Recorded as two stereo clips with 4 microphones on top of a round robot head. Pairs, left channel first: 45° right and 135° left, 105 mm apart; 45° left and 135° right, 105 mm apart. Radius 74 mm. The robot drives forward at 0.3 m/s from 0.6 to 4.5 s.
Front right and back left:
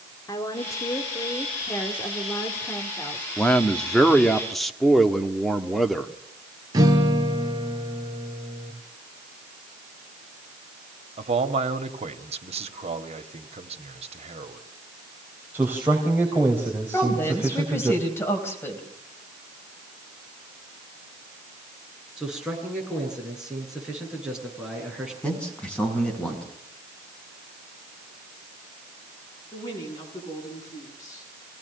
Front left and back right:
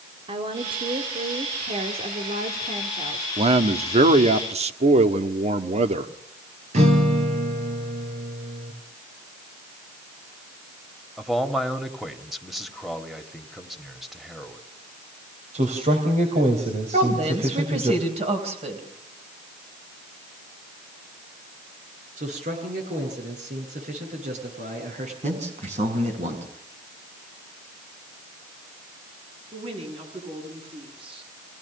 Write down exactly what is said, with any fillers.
I wanted two or three pairs of the large clamshells. Lamb is very apt to spoil in warm weather. Of all my own acquaintance, Missus Crawley, I think, comes nearest to heroin. So striking a coincidence. From thence we proceeded to Oxford. So striking a coincidence seemed sufficient to justify a Hirsch. Hence, I saw him at once. The winning of the Golden Fleece.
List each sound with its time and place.
0.3 s a woman speaking: 105° right, 2 m; by 3.3 s 120° right, 2.5 m
3.4 s a man speaking: 120° right, 1.6 m; by 6.1 s 130° right, 1.8 m
6.7 s a guitar: 165° right, 3 m
11.2 s a man speaking: 135° left, 2 m
15.5 s a man speaking: 150° right, 3.5 m
16.9 s a woman speaking: 110° right, 4 m
22.2 s a man speaking: 140° right, 9 m
25.2 s a man speaking: 125° right, 6.5 m
29.5 s a woman speaking: 100° right, 8.5 m